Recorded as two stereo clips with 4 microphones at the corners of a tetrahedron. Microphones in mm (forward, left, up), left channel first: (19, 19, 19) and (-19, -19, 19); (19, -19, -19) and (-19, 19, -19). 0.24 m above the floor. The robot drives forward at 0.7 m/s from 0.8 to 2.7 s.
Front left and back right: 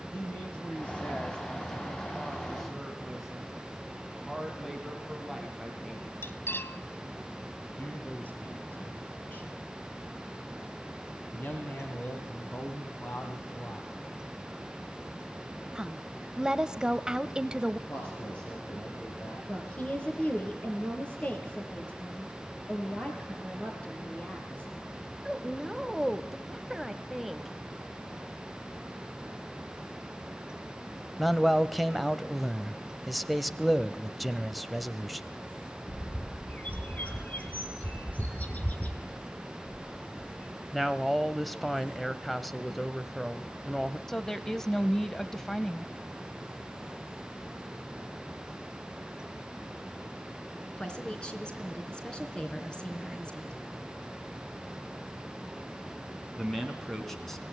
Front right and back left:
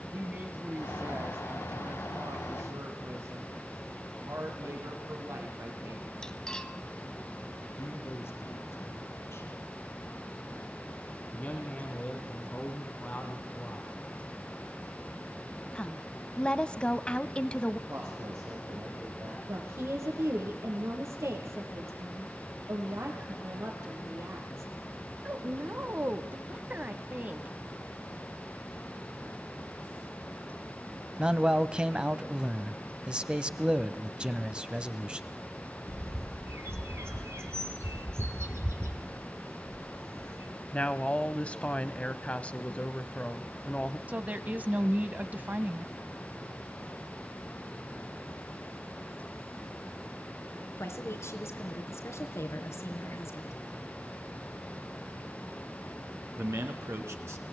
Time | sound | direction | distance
0.1 | a woman speaking | 100° left | 2 m
6.2 | cutlery clinking | 30° left | 1.1 m
7.8 | a man speaking | 10° right | 5.5 m
11.3 | a man speaking | 5° left | 2.5 m
15.8 | a woman speaking | 85° right | 1.0 m
17.9 | a woman speaking | 95° left | 6 m
19.5 | a woman speaking | 110° left | 6 m
25.2 | a woman speaking | 145° left | 1.3 m
31.2 | a man speaking | 140° left | 1.0 m
35.9 | a bird | 105° left | 2.5 m
40.7 | a woman speaking | 45° right | 1.0 m
44.1 | a woman speaking | 125° left | 1.1 m
50.8 | a woman speaking | 25° right | 4 m
56.4 | a man speaking | 130° left | 3 m